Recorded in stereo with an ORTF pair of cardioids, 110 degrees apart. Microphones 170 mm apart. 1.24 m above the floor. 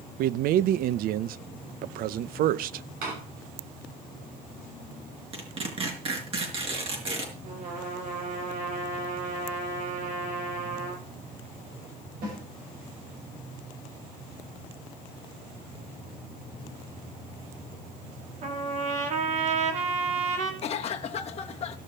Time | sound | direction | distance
0.2 | a man speaking | 70° right | 0.7 m
3.0 | a door slam | 65° right | 4.5 m
5.3 | tearing paper | 40° right | 4.5 m
7.4 | a trumpet | 60° right | 5.5 m
12.2 | a snare drum | 65° right | 5 m
18.4 | a trumpet | 50° right | 3 m
20.6 | a cough | 40° left | 1.3 m